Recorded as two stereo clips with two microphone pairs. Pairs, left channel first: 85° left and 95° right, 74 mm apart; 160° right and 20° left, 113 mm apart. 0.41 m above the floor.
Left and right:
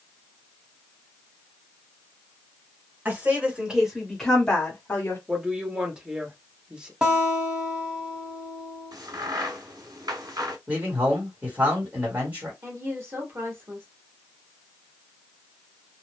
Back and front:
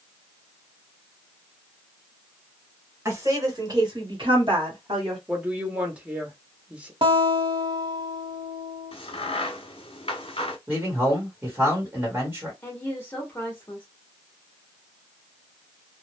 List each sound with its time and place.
3.0 s a woman speaking: 35° right, 1.3 m; by 5.2 s 40° left, 1.2 m
5.3 s a woman speaking: 30° right, 0.7 m
7.0 s a guitar: 20° right, 1.0 m
8.9 s a crack: 125° right, 0.8 m
10.7 s a man speaking: 40° right, 1.3 m
12.6 s a woman speaking: 105° right, 1.1 m